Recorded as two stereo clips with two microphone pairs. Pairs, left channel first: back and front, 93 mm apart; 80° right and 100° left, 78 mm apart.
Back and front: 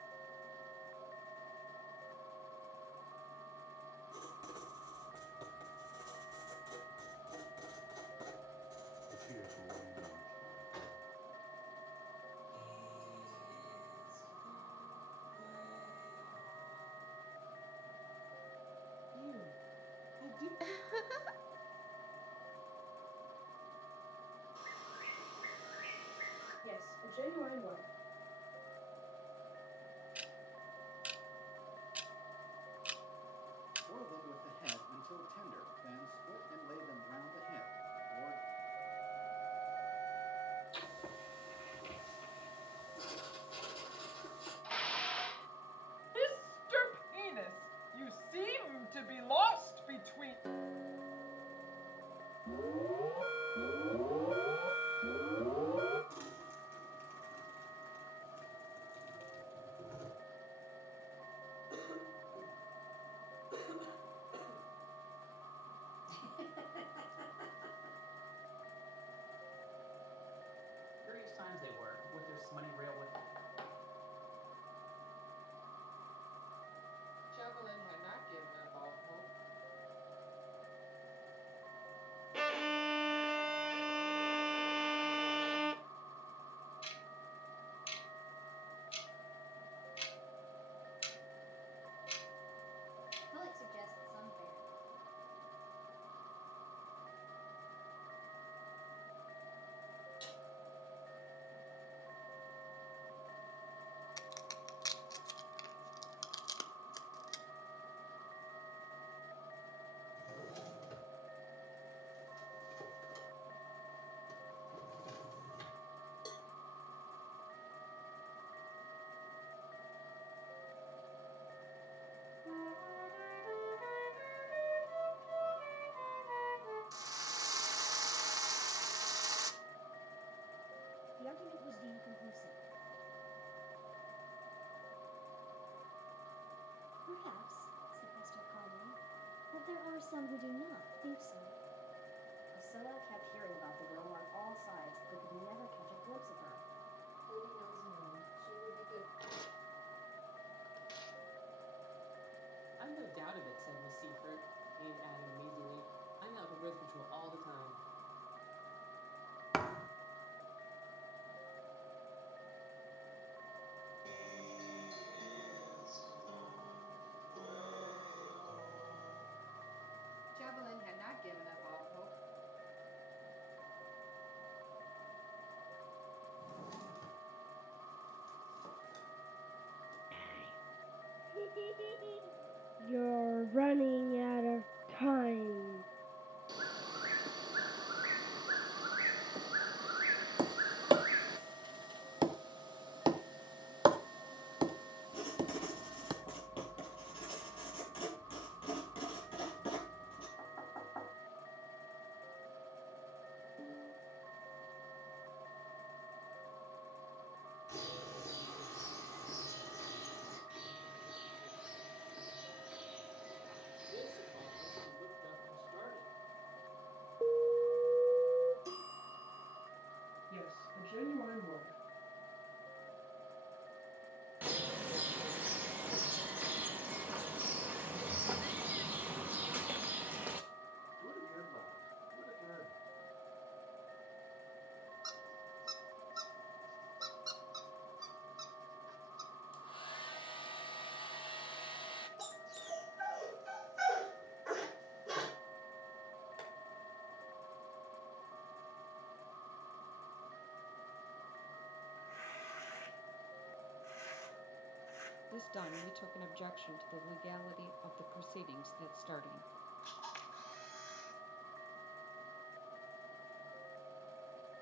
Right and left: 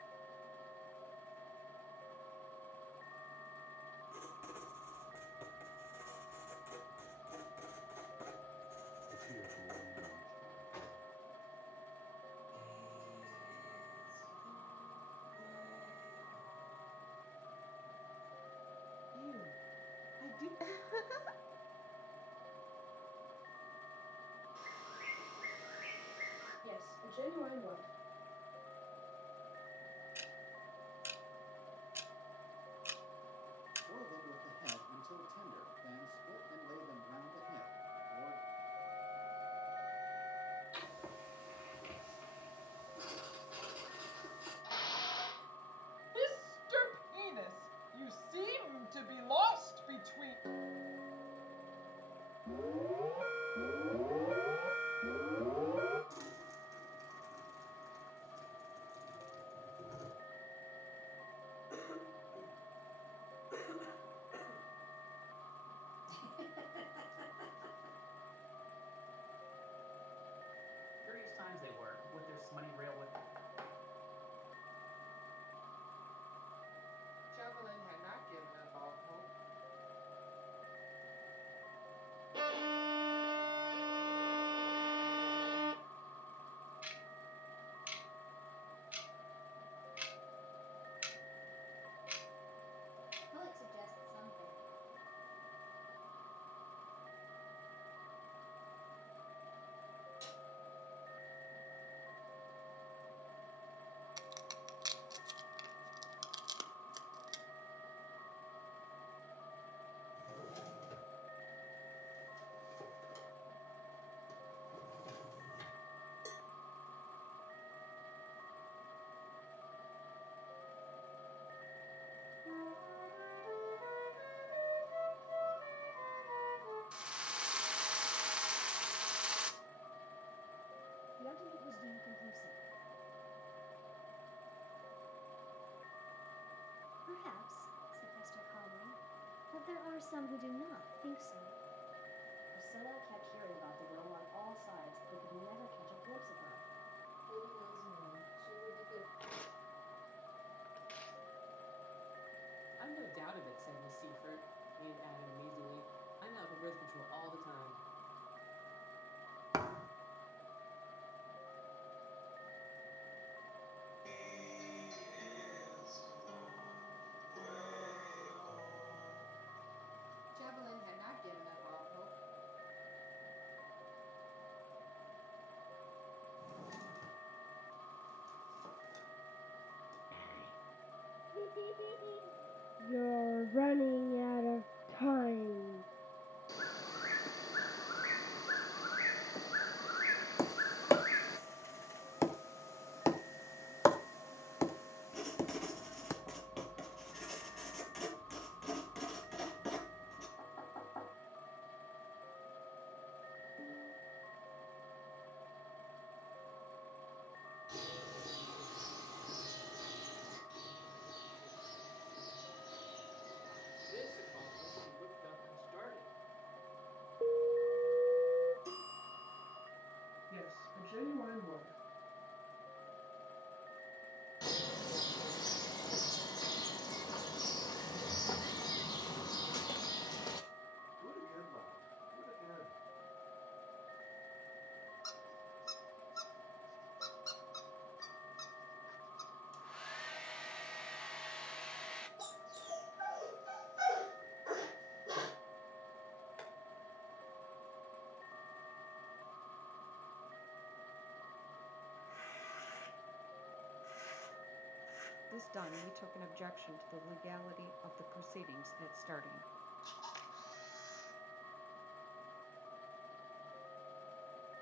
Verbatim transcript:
Yes, a genuine one. Boil them with the head until tender, then split and lay them round the head. Or Mister Penis, you seem to be lost between... Various times they were, with their smutty railway... Javelin had not given up all hope. Poet suggests something. The argument was deemed conclusive. Perhaps, said Hester calmly, but there are some who do not think so. Priscilla kept hearing about the girl on all sides, but could never catch a glimpse of her. Baby knows more. She would be good. I've no doubt of it, said Miss Seaford, and added amazingly, I'm out for birth control all the time. Javelin had not given up all hope. You're running out of time. This accomplished, he looked up and started. Yes, a genuine one. Do it again, lad. Do it again. This done, we took an objection to the legality of the proceedings at starting.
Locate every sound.
4.1 s writing: 40° left, 2.5 m
9.1 s a man speaking: 125° left, 5 m
10.4 s a drawer: 135° right, 4.5 m
12.5 s a guitar: 160° left, 8.5 m
19.1 s a woman speaking: straight ahead, 2.0 m
20.6 s a giggle: 95° right, 0.8 m
24.6 s a bird: 170° left, 6.5 m
26.6 s a woman speaking: 125° left, 4.5 m
30.1 s ticking: 65° left, 0.5 m
33.9 s a man speaking: 100° left, 2 m
37.4 s a flute: 115° left, 1.4 m
40.7 s writing: 170° left, 8 m
44.6 s dishes clattering: 105° right, 0.9 m
46.1 s a shout: 110° left, 1.0 m
50.5 s a guitar: 85° left, 1.0 m
52.5 s an alarm: 165° left, 8.5 m
56.1 s crumpling: 60° left, 3 m
61.7 s a cough: 25° right, 3 m
66.1 s a giggle: 135° left, 5 m
71.1 s a man speaking: 45° left, 3.5 m
73.2 s knocking: 155° left, 1.4 m
77.3 s a woman speaking: 155° left, 5.5 m
82.3 s a violin: 80° left, 0.8 m
86.8 s ticking: 170° left, 1.7 m
93.3 s a woman speaking: 90° left, 2.5 m
100.2 s a snare drum: 145° left, 8.5 m
104.2 s a crack: 130° left, 0.6 m
110.2 s a drawer: 135° right, 4 m
116.2 s a cowbell: 150° left, 0.7 m
122.4 s a flute: 80° left, 5.5 m
126.9 s a drill: 25° left, 0.9 m
131.2 s a woman speaking: 105° right, 1.2 m
137.1 s a woman speaking: 10° left, 2 m
142.5 s a woman speaking: 115° left, 2.5 m
147.3 s a woman speaking: 125° left, 6 m
149.2 s tearing paper: 150° right, 1.3 m
152.8 s a man speaking: 45° right, 2.5 m
159.5 s a thud: 90° left, 0.8 m
164.1 s a guitar: straight ahead, 3.5 m
170.3 s a woman speaking: 100° left, 2 m
176.4 s a drawer: 135° left, 3 m
180.1 s a child speaking: 80° right, 0.5 m
186.5 s a bird: 45° right, 0.6 m
190.4 s tapping: 35° right, 0.8 m
195.1 s writing: 170° right, 4 m
200.4 s knocking: 115° right, 4 m
203.6 s a piano: 90° left, 1.5 m
207.7 s a bird: 120° left, 3 m
210.5 s a bird: 85° right, 2.5 m
213.9 s a man speaking: 5° right, 3.5 m
217.2 s an alarm: 85° left, 0.6 m
218.7 s a bell: 50° left, 3 m
220.3 s a woman speaking: 155° left, 9.5 m
224.4 s a bird: 70° right, 1.2 m
231.0 s a man speaking: 155° left, 9.5 m
235.0 s a squeak: 45° right, 0.9 m
239.5 s a hair dryer: 160° right, 0.9 m
242.2 s a dog barking: 90° left, 6 m
246.4 s tapping: 160° right, 4 m
252.0 s tearing paper: 130° right, 2 m
255.3 s a woman speaking: 155° left, 0.8 m
259.8 s a camera shutter: 115° right, 3.5 m